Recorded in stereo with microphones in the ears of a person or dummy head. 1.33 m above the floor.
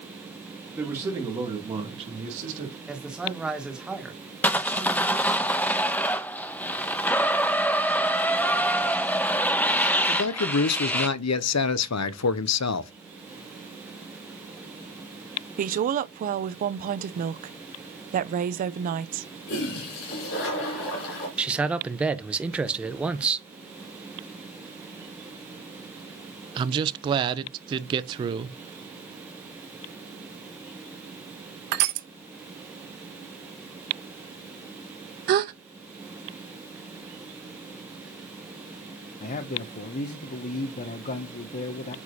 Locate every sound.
0.7 s a man speaking: 15° right (ahead or behind), 2.5 m; by 2.8 s 50° right (ahead or behind), 2.5 m
2.9 s a man speaking: 5° right (ahead or behind), 1.4 m
4.4 s sawing: 15° left (ahead or behind), 0.6 m
10.1 s a man speaking: 75° left (ahead or behind), 0.5 m
15.6 s a woman speaking: 40° right (ahead or behind), 0.5 m
19.5 s a toilet flushing: 65° left (ahead or behind), 2.5 m
21.4 s a man speaking: 5° right (ahead or behind), 0.6 m
26.6 s a man speaking: 30° right (ahead or behind), 0.6 m
31.7 s crushing: 55° right (ahead or behind), 0.8 m
35.3 s a gasp: 50° right (ahead or behind), 0.8 m
39.2 s a man speaking: 40° left (ahead or behind), 0.7 m